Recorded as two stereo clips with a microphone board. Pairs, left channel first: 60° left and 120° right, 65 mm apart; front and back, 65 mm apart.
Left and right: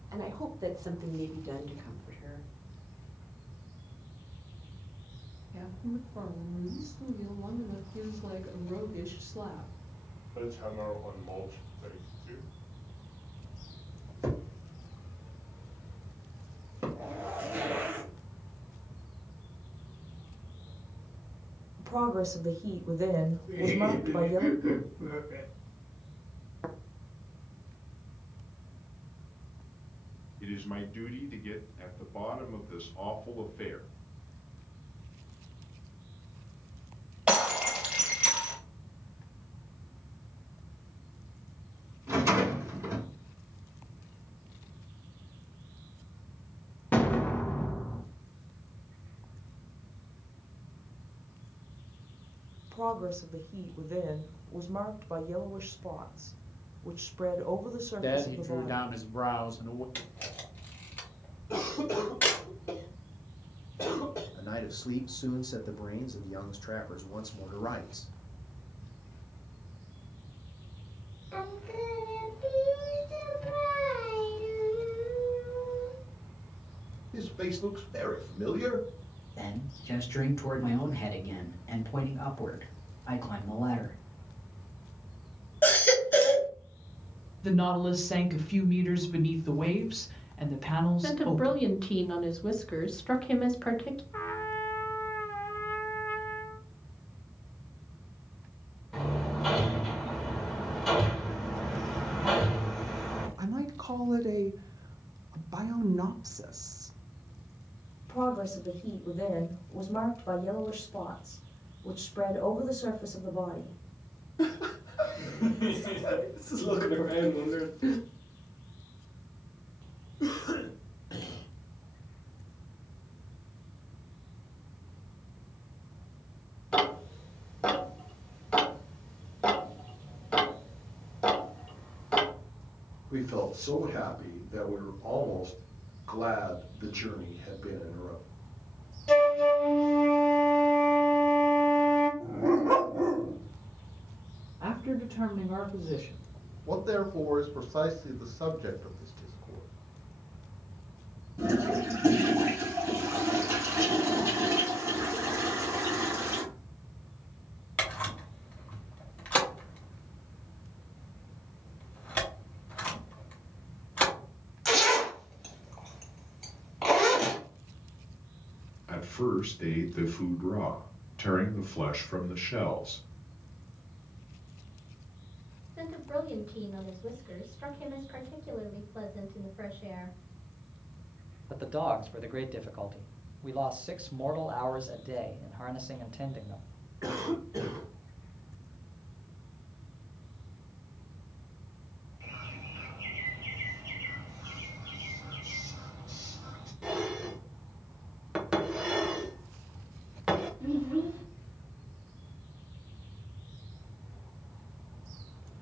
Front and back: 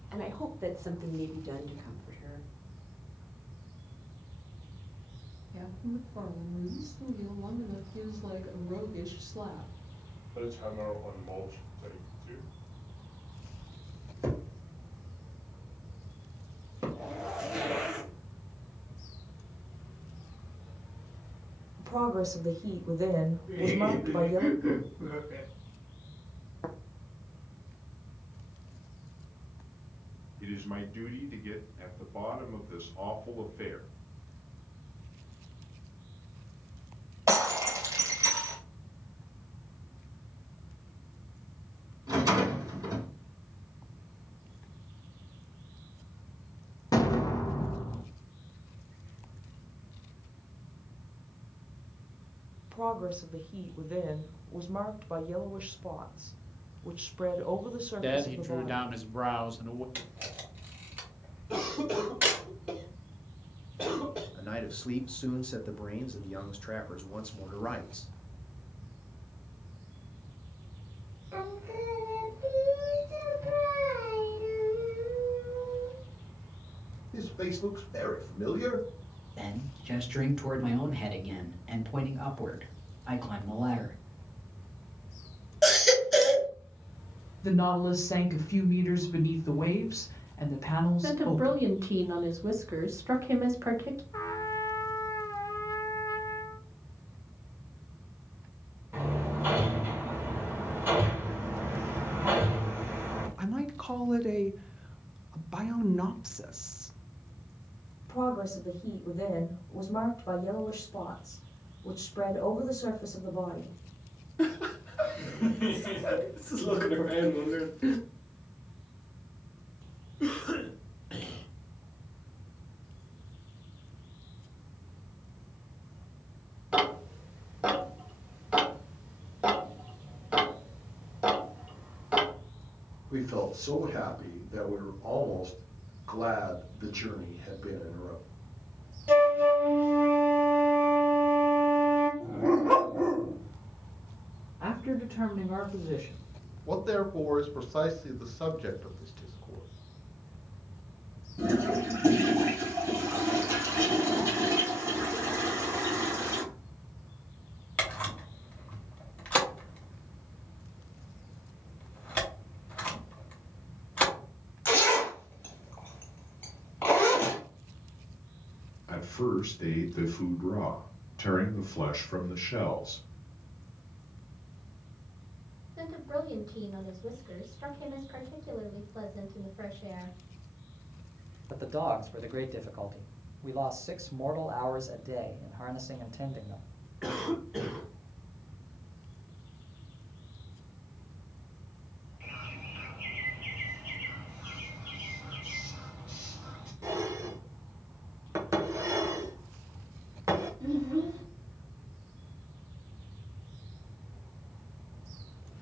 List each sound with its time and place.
0.1 s a woman speaking: 100° right, 0.9 m; by 2.5 s 175° left, 1.9 m
5.5 s a woman speaking: 165° right, 1.4 m
10.4 s hammering: 155° right, 1.9 m
16.9 s a zipper: 110° right, 0.8 m
21.8 s a woman speaking: 155° right, 0.9 m
23.5 s laughter: 110° right, 2 m
26.6 s tapping: 25° right, 0.6 m
30.4 s a man speaking: 130° left, 1.2 m
37.3 s breaking glass: 175° left, 2.5 m
42.1 s a rattle: 160° right, 2 m
46.9 s an explosion: straight ahead, 0.8 m
52.7 s a woman speaking: 125° right, 0.5 m
58.0 s a man speaking: 95° left, 0.6 m
60.0 s a camera shutter: 120° left, 1.3 m
61.5 s a cough: 110° left, 1.4 m
64.3 s a man speaking: 70° left, 0.7 m
71.3 s singing: 140° left, 0.9 m
77.1 s a man speaking: 35° right, 1.1 m
79.4 s a man speaking: 100° left, 1.3 m
85.6 s a baby crying: 90° left, 0.7 m
87.4 s a woman speaking: 30° right, 1.1 m
91.0 s a woman speaking: 140° left, 0.9 m
94.1 s a trumpet: 15° left, 0.5 m
98.9 s hammering: 145° left, 1.5 m
103.4 s a woman speaking: 100° right, 0.5 m
108.1 s a woman speaking: 15° left, 1.1 m
114.4 s laughter: 80° left, 0.9 m
120.2 s a cough: 75° left, 0.8 m
126.7 s ticking: 125° left, 0.9 m
133.1 s a man speaking: 155° right, 1.9 m
139.1 s a flute: 135° left, 0.7 m
142.2 s a dog barking: 105° right, 1.6 m
144.6 s a man speaking: 120° right, 1.5 m
146.7 s a man speaking: 90° right, 0.9 m
151.4 s a toilet flushing: 150° right, 2 m
157.8 s a camera shutter: 35° left, 1.1 m
164.7 s a zipper: 15° right, 1.5 m
168.9 s a man speaking: 15° right, 1.2 m
175.8 s a woman speaking: 175° left, 1.7 m
181.5 s a man speaking: straight behind, 0.7 m
187.0 s a cough: 105° right, 2.5 m
192.2 s a bird: 110° right, 1.9 m
196.8 s dishes clattering: 165° left, 0.9 m
200.6 s a child speaking: 175° right, 2.5 m